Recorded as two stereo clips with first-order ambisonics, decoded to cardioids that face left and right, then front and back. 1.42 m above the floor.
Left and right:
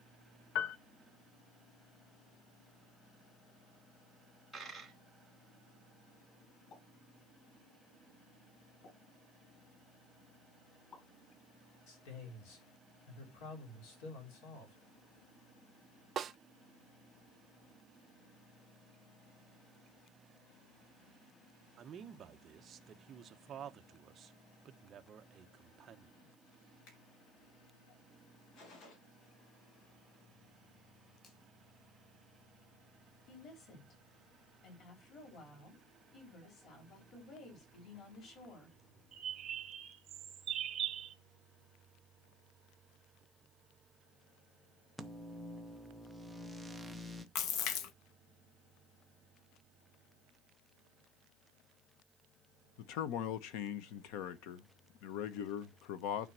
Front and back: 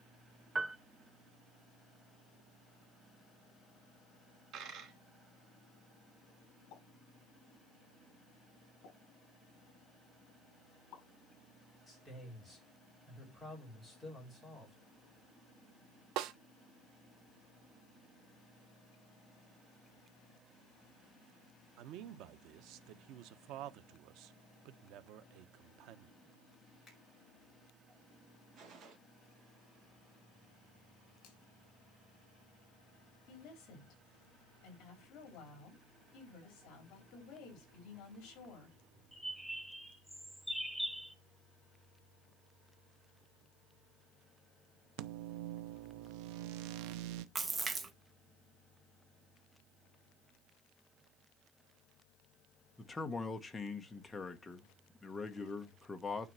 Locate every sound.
0.6 s a piano: 110° left, 0.6 m
4.5 s a dropped coin: straight behind, 1.9 m
6.7 s a pop: 40° left, 5.5 m
11.9 s a man speaking: 95° left, 3.5 m
16.2 s a snare drum: 155° right, 0.6 m
21.8 s a man speaking: 150° right, 0.8 m
26.9 s a finger snap: 85° left, 3.5 m
28.6 s a gunshot: 130° left, 1.8 m
31.2 s a finger snap: 35° left, 3.5 m
33.3 s a woman speaking: 40° left, 4 m
39.1 s a bird: 95° right, 1.3 m
45.0 s a microwave: straight behind, 0.6 m
47.4 s a splash: 110° left, 0.7 m
52.8 s a man speaking: 80° left, 0.9 m